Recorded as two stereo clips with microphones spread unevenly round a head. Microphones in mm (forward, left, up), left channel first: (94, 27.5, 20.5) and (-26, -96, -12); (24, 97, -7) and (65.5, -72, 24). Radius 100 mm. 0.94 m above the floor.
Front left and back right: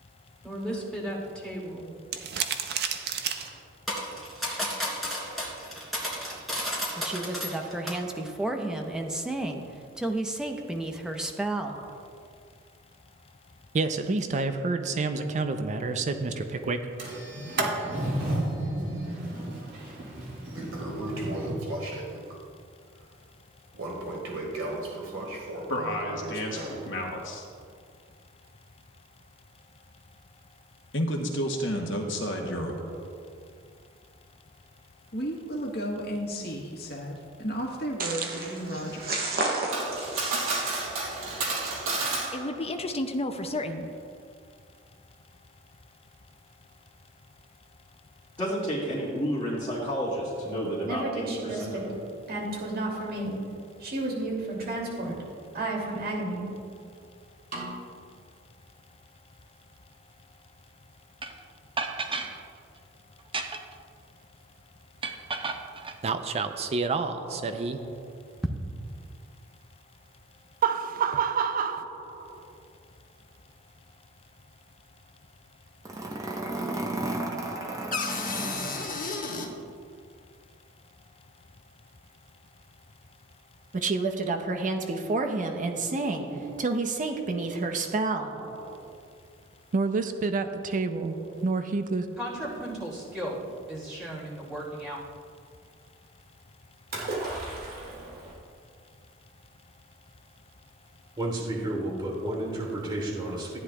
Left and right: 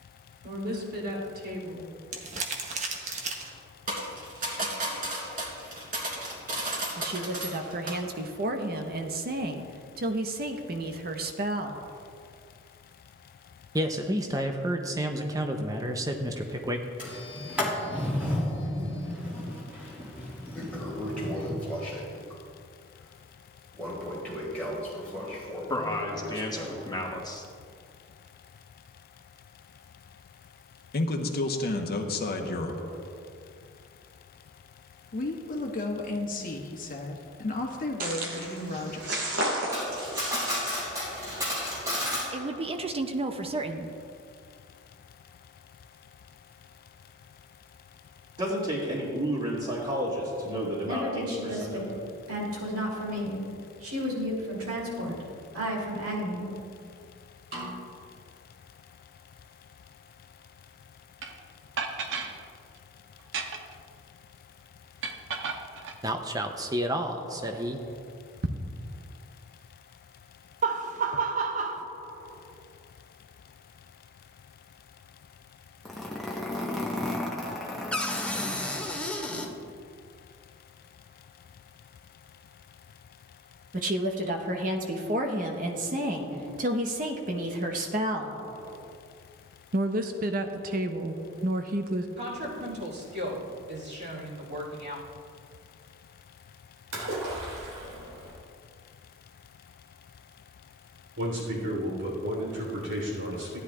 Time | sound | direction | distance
0.4 | a woman speaking | 45° right | 2.5 m
2.1 | crumpling | 135° right | 0.8 m
3.9 | a dropped coin | 40° right | 3 m
7.0 | a woman speaking | 60° right | 0.9 m
13.8 | a man speaking | 155° right | 0.6 m
17.0 | a sliding door | 165° right | 2.5 m
20.6 | a toilet flushing | 170° right | 1.8 m
25.7 | a man speaking | 40° left | 1.7 m
30.9 | a man speaking | 80° left | 1.0 m
35.1 | a woman speaking | 90° left | 1.3 m
38.0 | footsteps | 100° right | 1.6 m
39.7 | a dropped coin | 150° right | 4 m
42.3 | a woman speaking | 15° right | 0.6 m
48.4 | a man speaking | 20° right | 2.5 m
50.9 | a woman speaking | 105° right | 3 m
57.5 | a snare drum | 110° right | 3 m
61.2 | dishes clattering | 70° right | 0.8 m
66.0 | a man speaking | 150° right | 0.5 m
68.4 | ticking | 45° right | 1.1 m
70.6 | laughter | 130° right | 0.5 m
75.8 | a zipper | straight behind | 0.9 m
77.9 | a cupboard door | 15° left | 1.1 m
83.7 | a woman speaking | 125° right | 1.0 m
89.7 | a woman speaking | 120° right | 0.5 m
92.2 | a woman speaking | 50° right | 4 m
96.9 | a splash | 110° right | 3 m
101.2 | a man speaking | 70° right | 3.5 m